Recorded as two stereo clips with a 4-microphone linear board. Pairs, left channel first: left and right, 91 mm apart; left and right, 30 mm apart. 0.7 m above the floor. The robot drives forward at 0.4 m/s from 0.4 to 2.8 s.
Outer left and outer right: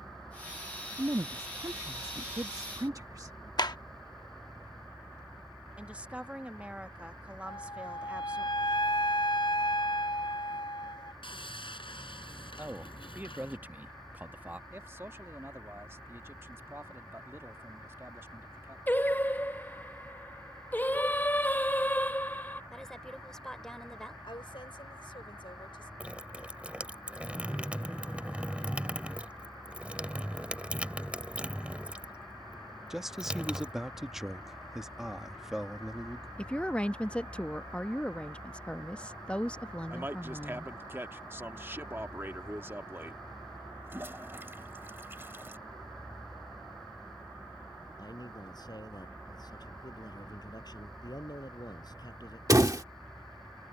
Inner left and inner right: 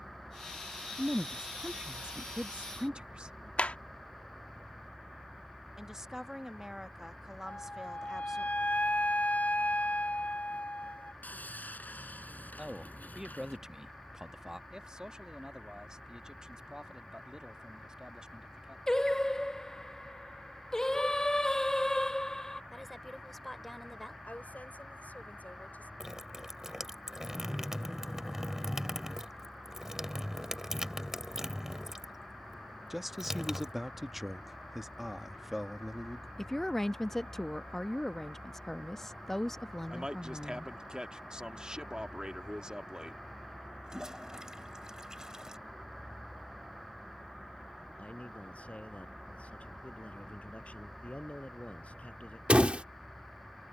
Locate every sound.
1.0 s a woman speaking: 40° right (ahead or behind)
3.6 s a clap: 50° left (ahead or behind)
5.8 s a woman speaking: 15° right (ahead or behind)
7.5 s a flute: 70° left (ahead or behind)
11.2 s sawing: 75° left (ahead or behind)
12.6 s a man speaking: 20° right (ahead or behind)
14.7 s a man speaking: 25° right (ahead or behind)
18.9 s singing: 20° left (ahead or behind)
22.7 s a woman speaking: 5° left (ahead or behind)
24.2 s a woman speaking: 70° left (ahead or behind)
26.0 s dripping: 15° right (ahead or behind)
32.9 s a man speaking: 5° right (ahead or behind)
36.4 s a woman speaking: 15° left (ahead or behind)
39.9 s a man speaking: 25° right (ahead or behind)
43.8 s a toilet flushing: 25° right (ahead or behind)
48.0 s a man speaking: 50° left (ahead or behind)
52.5 s a door slam: 40° right (ahead or behind)